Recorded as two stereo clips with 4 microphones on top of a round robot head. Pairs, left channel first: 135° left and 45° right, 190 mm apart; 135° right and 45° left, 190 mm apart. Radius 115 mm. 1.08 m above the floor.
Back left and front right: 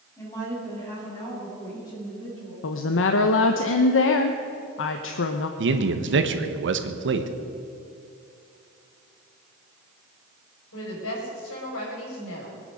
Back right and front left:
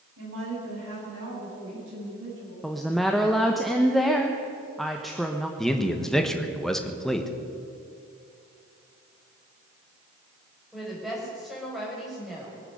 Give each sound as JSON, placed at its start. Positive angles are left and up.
{"t": 0.2, "sound": "a woman speaking", "azimuth_deg": 55, "distance_m": 7.5}
{"t": 2.6, "sound": "a woman speaking", "azimuth_deg": 135, "distance_m": 0.9}
{"t": 5.6, "sound": "a man speaking", "azimuth_deg": -45, "distance_m": 1.3}
{"t": 10.7, "sound": "a woman speaking", "azimuth_deg": 135, "distance_m": 5.5}